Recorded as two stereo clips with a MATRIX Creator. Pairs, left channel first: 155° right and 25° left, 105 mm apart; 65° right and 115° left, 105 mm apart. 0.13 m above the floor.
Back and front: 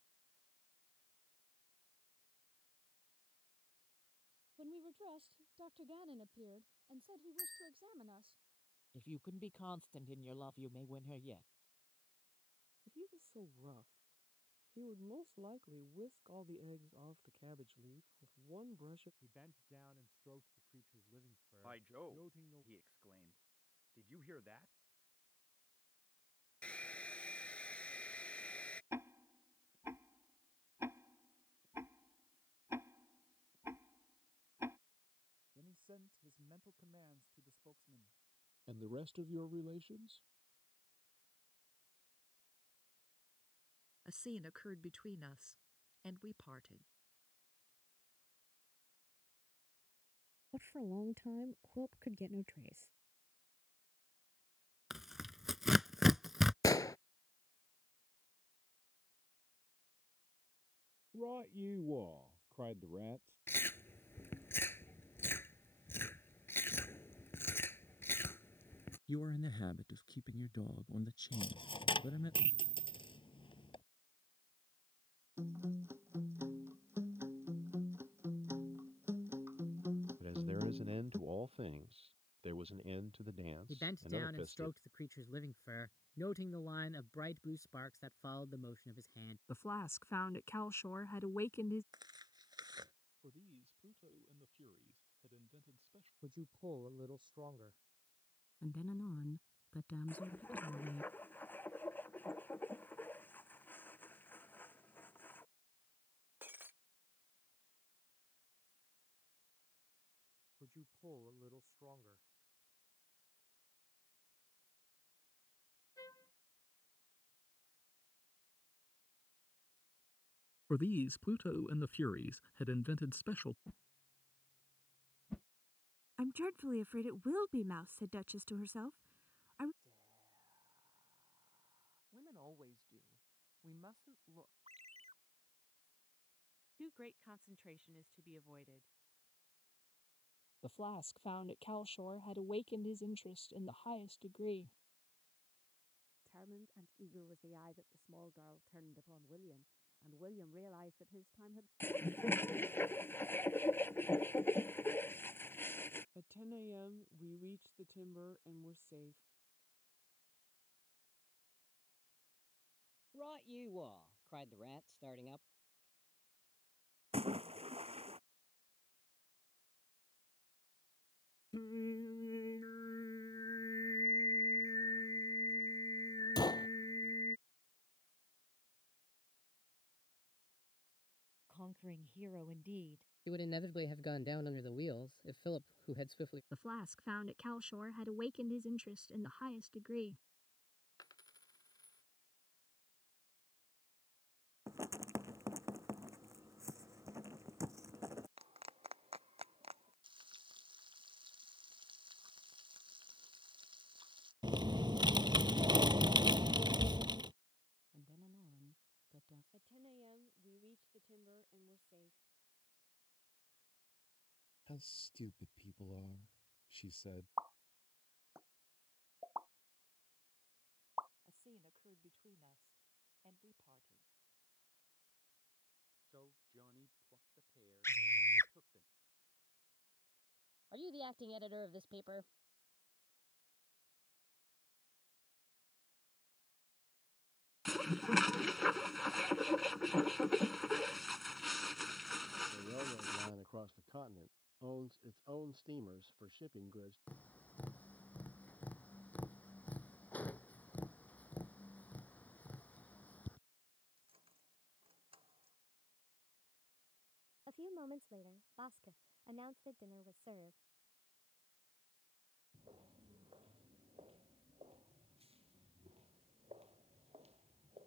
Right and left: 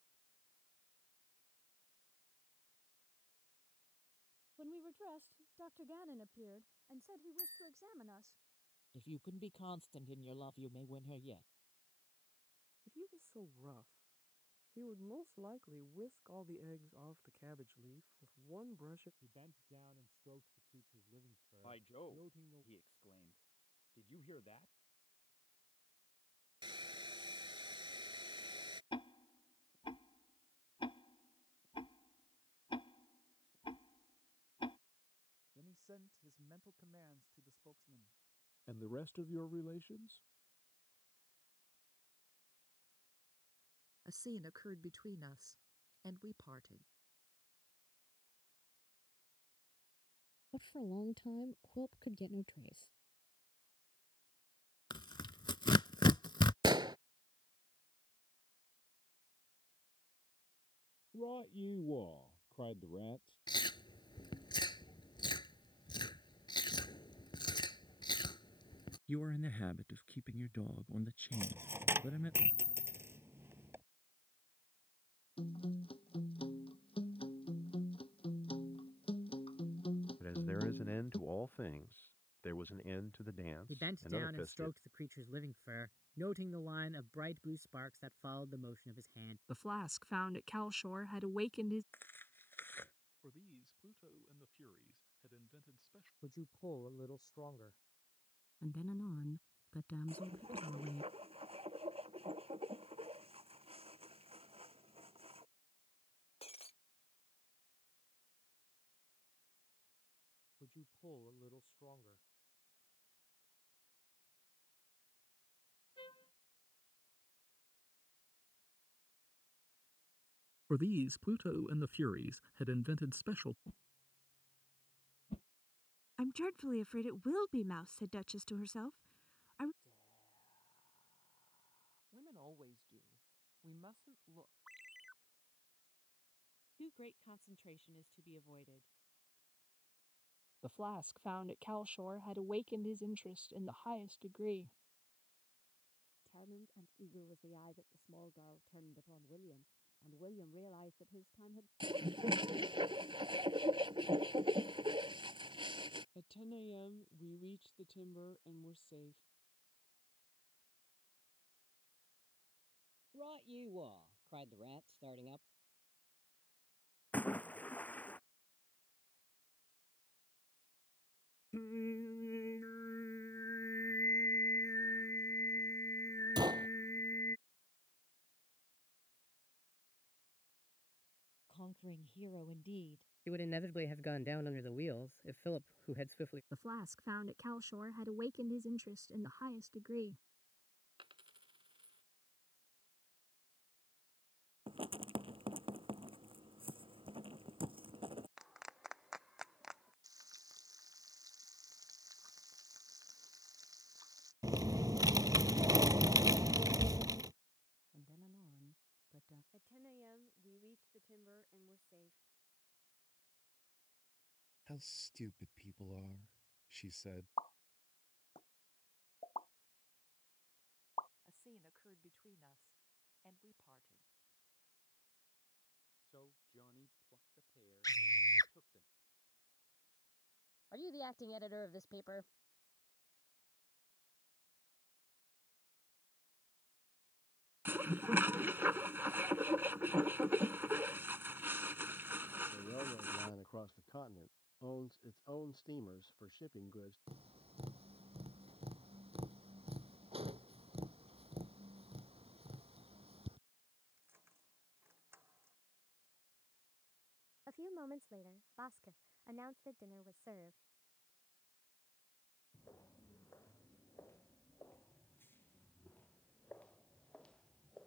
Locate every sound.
4.6 s a woman speaking: 40° left; by 8.4 s 50° left
7.4 s a bell: 70° right
8.9 s a woman speaking: 80° right
12.9 s a woman speaking: 45° left
19.2 s a man speaking: 100° left
21.6 s a man speaking: 55° right
26.6 s a hair dryer: 125° left
28.9 s ticking: 40° right
35.5 s a man speaking: 55° left
38.7 s a man speaking: straight ahead
44.0 s a woman speaking: 100° left
50.5 s a woman speaking: 40° right
54.9 s tearing paper: 65° right
56.6 s an explosion: 150° left
61.1 s a man speaking: 45° right
63.5 s chewing: 95° right
69.1 s a man speaking: 135° right
71.3 s a dropped coin: 175° left
75.4 s a guitar: 45° right
80.2 s a man speaking: 5° left
83.7 s a man speaking: 160° left
89.5 s a woman speaking: 160° right
91.9 s tearing paper: 5° right
93.2 s a man speaking: 25° left
96.2 s a man speaking: 15° right
98.6 s a woman speaking: 115° right
100.1 s dishes clattering: 130° left
106.4 s breaking glass: 50° right
110.6 s a man speaking: 40° right
116.0 s a trumpet: 105° right
120.7 s a man speaking: 155° left
123.7 s a whoosh: 75° right
126.2 s a woman speaking: straight ahead
129.8 s whispering: 30° right
132.1 s a woman speaking: 75° left
134.7 s a ringtone: 25° left
136.8 s a woman speaking: 60° right
140.6 s a woman speaking: 170° right
146.2 s a woman speaking: 45° right
151.8 s dishes clattering: 135° left
156.2 s a woman speaking: 45° right
163.1 s a man speaking: 115° left
167.1 s a splash: 10° left
171.5 s singing: 120° right
176.4 s a gunshot: 155° left
181.5 s a woman speaking: 50° right
183.3 s a man speaking: 135° right
186.5 s a woman speaking: 95° left
191.0 s a dropped coin: 150° left
194.7 s writing: 80° left
198.4 s a clap: 25° left
200.0 s frying: 60° left
204.4 s typing on a keyboard: 60° left
207.9 s a woman speaking: 55° left
209.5 s a woman speaking: 45° left
214.7 s a man speaking: 155° right
217.4 s a pop: 45° right
221.2 s a woman speaking: 25° left
226.1 s a man speaking: 25° right
227.8 s a scream: 105° right
230.7 s a woman speaking: 10° right
237.7 s dishes clattering: 110° left
242.5 s a man speaking: 20° right
247.1 s tapping: 125° left
254.0 s keys jangling: 45° left
257.5 s a woman speaking: 50° left
262.5 s footsteps: 10° right; by 267.9 s 20° left